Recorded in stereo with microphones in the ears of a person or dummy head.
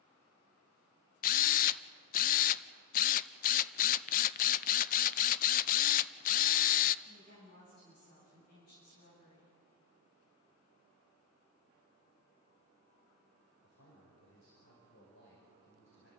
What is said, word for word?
Miguel lost himself in anxious reverie. A farmer with his crop full of life, he wants to have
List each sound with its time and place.
1.2 s a drill: 45° left (ahead or behind), 0.7 m
7.0 s a woman speaking: 60° left (ahead or behind), 9 m
13.6 s a man speaking: 70° left (ahead or behind), 5.5 m